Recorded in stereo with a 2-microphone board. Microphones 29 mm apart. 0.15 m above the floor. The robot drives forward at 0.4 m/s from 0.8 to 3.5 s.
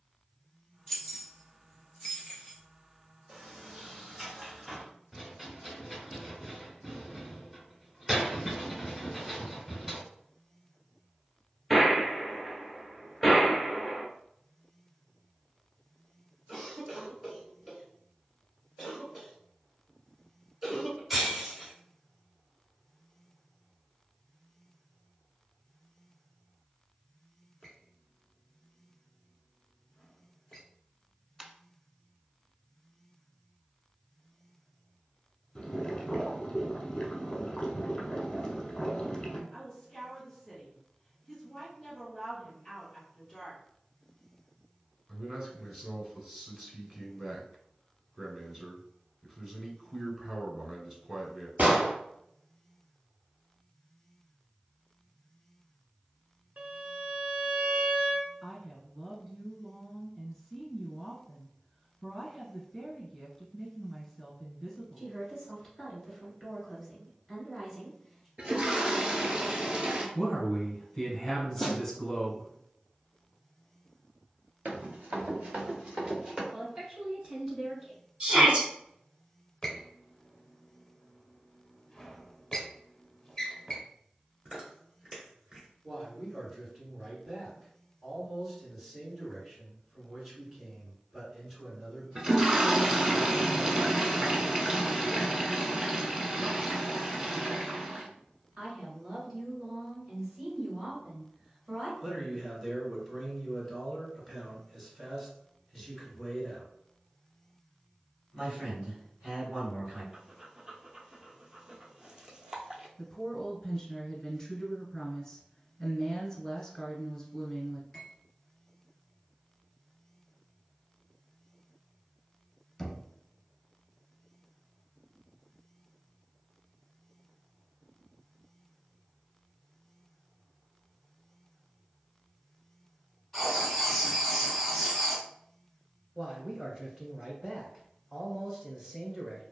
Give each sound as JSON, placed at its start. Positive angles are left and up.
{"t": 0.9, "sound": "keys jangling", "side_deg": 15, "distance_m": 1.2}
{"t": 3.3, "sound": "a sliding door", "side_deg": -25, "distance_m": 0.9}
{"t": 5.1, "sound": "a rattle", "side_deg": -15, "distance_m": 1.1}
{"t": 11.7, "sound": "a gunshot", "side_deg": -5, "distance_m": 0.8}
{"t": 16.5, "sound": "a cough", "side_deg": -10, "distance_m": 1.7}
{"t": 21.1, "sound": "breaking glass", "side_deg": -10, "distance_m": 1.6}
{"t": 27.6, "sound": "a squeak", "side_deg": 25, "distance_m": 1.1}
{"t": 31.4, "sound": "a ringtone", "side_deg": -15, "distance_m": 0.5}
{"t": 35.5, "sound": "boiling", "side_deg": 30, "distance_m": 0.7}
{"t": 39.5, "sound": "a woman speaking", "side_deg": 15, "distance_m": 1.7}
{"t": 45.1, "sound": "a man speaking", "side_deg": -15, "distance_m": 1.0}
{"t": 51.6, "sound": "an explosion", "side_deg": -65, "distance_m": 1.6}
{"t": 56.6, "sound": "a violin", "side_deg": -50, "distance_m": 0.5}
{"t": 58.4, "sound": "a woman speaking", "side_deg": 10, "distance_m": 1.1}
{"t": 65.0, "sound": "a woman speaking", "side_deg": -5, "distance_m": 1.8}
{"t": 68.4, "sound": "a toilet flushing", "side_deg": -40, "distance_m": 0.7}
{"t": 70.2, "sound": "a man speaking", "side_deg": 20, "distance_m": 1.1}
{"t": 71.6, "sound": "a snare drum", "side_deg": 0, "distance_m": 0.7}
{"t": 74.7, "sound": "running footsteps", "side_deg": -85, "distance_m": 1.7}
{"t": 76.5, "sound": "a woman speaking", "side_deg": -20, "distance_m": 1.2}
{"t": 78.2, "sound": "a shout", "side_deg": -30, "distance_m": 1.9}
{"t": 79.6, "sound": "a squeak", "side_deg": 20, "distance_m": 0.7}
{"t": 84.5, "sound": "chewing", "side_deg": -20, "distance_m": 1.2}
{"t": 85.8, "sound": "a man speaking", "side_deg": -15, "distance_m": 2.0}
{"t": 92.2, "sound": "a toilet flushing", "side_deg": -25, "distance_m": 0.8}
{"t": 98.6, "sound": "a woman speaking", "side_deg": -25, "distance_m": 1.8}
{"t": 102.0, "sound": "a man speaking", "side_deg": -5, "distance_m": 1.5}
{"t": 108.3, "sound": "a man speaking", "side_deg": -25, "distance_m": 1.9}
{"t": 110.1, "sound": "breathing", "side_deg": -30, "distance_m": 0.7}
{"t": 113.0, "sound": "a woman speaking", "side_deg": 20, "distance_m": 1.0}
{"t": 117.9, "sound": "cutlery clinking", "side_deg": 20, "distance_m": 1.4}
{"t": 122.8, "sound": "knocking", "side_deg": 10, "distance_m": 1.1}
{"t": 133.3, "sound": "writing", "side_deg": 5, "distance_m": 1.6}
{"t": 136.2, "sound": "a man speaking", "side_deg": -15, "distance_m": 1.1}